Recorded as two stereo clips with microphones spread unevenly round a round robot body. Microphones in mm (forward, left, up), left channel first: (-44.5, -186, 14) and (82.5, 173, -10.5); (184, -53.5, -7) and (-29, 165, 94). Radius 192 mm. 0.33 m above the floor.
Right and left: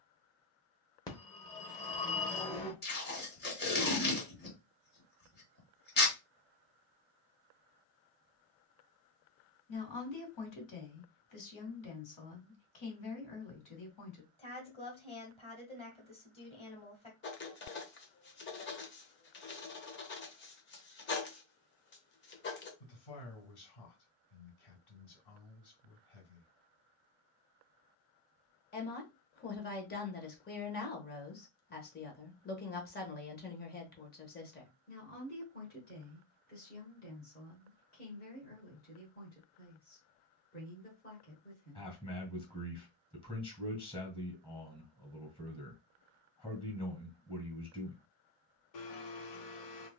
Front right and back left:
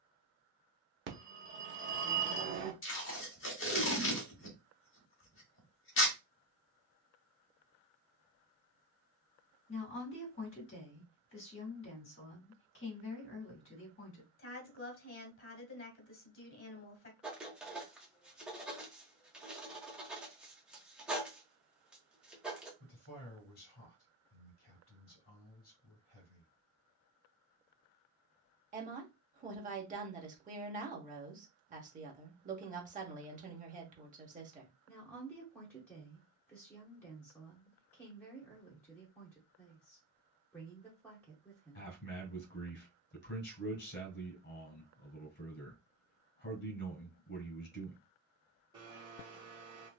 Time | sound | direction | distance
1.1 | a phone ringing | straight behind | 0.9 m
2.8 | tape being pulled | 45° right | 1.5 m
9.7 | a woman speaking | 75° right | 1.9 m
14.4 | a woman speaking | 35° right | 1.9 m
17.2 | writing | 95° right | 1.0 m
22.8 | a man speaking | 85° right | 2 m
28.7 | a woman speaking | 150° right | 1.0 m
34.9 | a woman speaking | 65° right | 1.5 m
41.8 | a man speaking | 35° right | 2 m
48.7 | a blender | 140° right | 0.7 m